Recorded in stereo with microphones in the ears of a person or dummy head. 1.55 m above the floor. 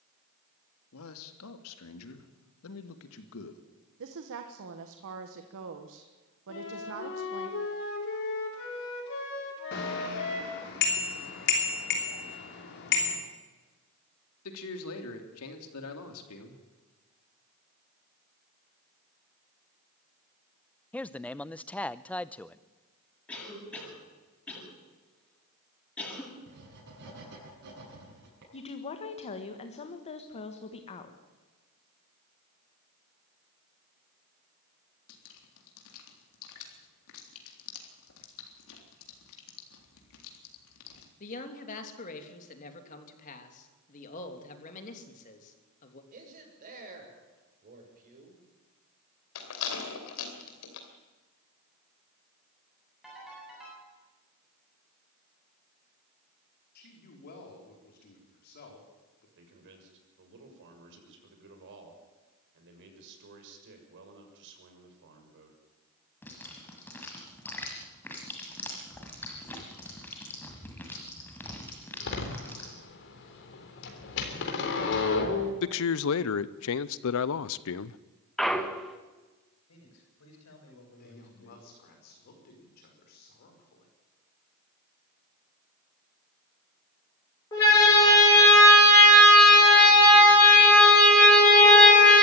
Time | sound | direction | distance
0.9 | a man speaking | 80° left | 2.5 m
4.0 | a woman speaking | 70° right (ahead or behind) | 1.5 m
6.5 | a flute | 70° left (ahead or behind) | 5 m
9.7 | a bicycle bell | 50° left (ahead or behind) | 3 m
14.4 | a man speaking | 85° left | 3 m
20.9 | a man speaking | 5° left (ahead or behind) | 0.6 m
23.3 | a cough | 10° left (ahead or behind) | 9.5 m
26.5 | writing | 60° right (ahead or behind) | 8.5 m
28.5 | a woman speaking | 35° left (ahead or behind) | 1.6 m
35.1 | dripping | 80° left | 3.5 m
41.2 | a man speaking | 45° left (ahead or behind) | 3 m
46.1 | a man speaking | 45° right (ahead or behind) | 7 m
49.4 | a rattle | 60° left (ahead or behind) | 3 m
53.0 | a ringtone | centre (ahead or behind) | 9.5 m
56.8 | a man speaking | 50° left (ahead or behind) | 5 m
59.4 | a man speaking | 65° right (ahead or behind) | 6 m
66.2 | dripping | 5° left (ahead or behind) | 1.8 m
72.0 | a door slam | 65° left (ahead or behind) | 3.5 m
75.6 | a man speaking | 65° left (ahead or behind) | 0.8 m
78.4 | a clunk | centre (ahead or behind) | 1.1 m
79.7 | a man speaking | 80° left | 7.5 m
81.0 | a woman speaking | 50° left (ahead or behind) | 5 m
87.5 | a siren | 20° left (ahead or behind) | 8 m